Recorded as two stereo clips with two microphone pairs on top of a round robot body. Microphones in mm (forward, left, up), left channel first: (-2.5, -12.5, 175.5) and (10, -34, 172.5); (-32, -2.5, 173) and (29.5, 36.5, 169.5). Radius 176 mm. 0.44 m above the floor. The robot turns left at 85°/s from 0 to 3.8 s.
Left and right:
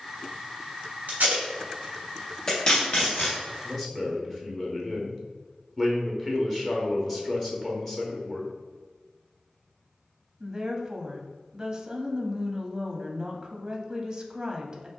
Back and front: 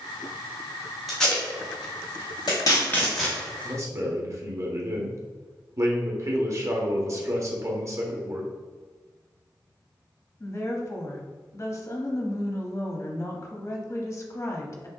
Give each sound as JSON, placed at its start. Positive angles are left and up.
{"t": 1.1, "sound": "tape being pulled", "azimuth_deg": -55, "distance_m": 0.5}
{"t": 3.6, "sound": "a man speaking", "azimuth_deg": 50, "distance_m": 1.0}
{"t": 10.4, "sound": "a woman speaking", "azimuth_deg": -115, "distance_m": 1.0}